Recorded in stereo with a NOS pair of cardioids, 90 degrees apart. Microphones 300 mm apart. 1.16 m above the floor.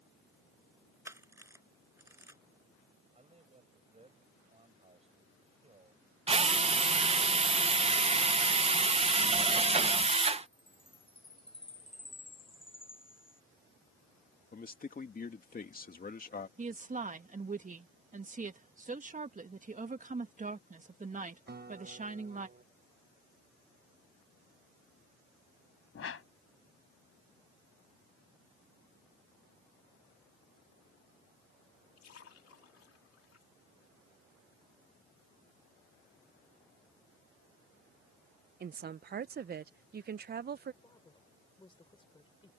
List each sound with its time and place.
1.1 s a camera shutter: 10° right
3.1 s a man speaking: 20° right
6.3 s a drill: 20° right
10.4 s a chime: 20° left
14.5 s a man speaking: 30° left
16.6 s a woman speaking: 25° right
21.5 s a guitar: 35° right
25.9 s a whoosh: 45° left
32.0 s a splash: 55° left
38.6 s a woman speaking: 35° right
40.8 s a woman speaking: 15° left